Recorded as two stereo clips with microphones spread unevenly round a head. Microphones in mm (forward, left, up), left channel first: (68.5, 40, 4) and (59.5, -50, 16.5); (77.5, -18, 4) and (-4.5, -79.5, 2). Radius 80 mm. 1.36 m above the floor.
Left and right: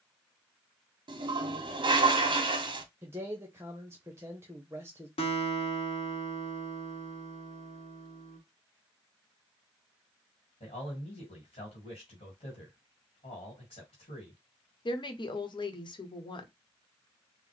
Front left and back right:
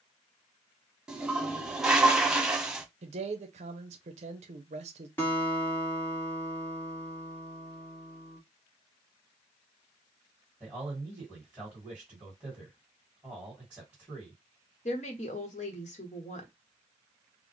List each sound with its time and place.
1.1 s a toilet flushing: 60° right, 0.9 m
3.0 s a man speaking: 170° right, 0.7 m
5.2 s a guitar: 110° left, 1.2 m
10.6 s a man speaking: 130° left, 1.6 m
14.8 s a woman speaking: 55° left, 0.9 m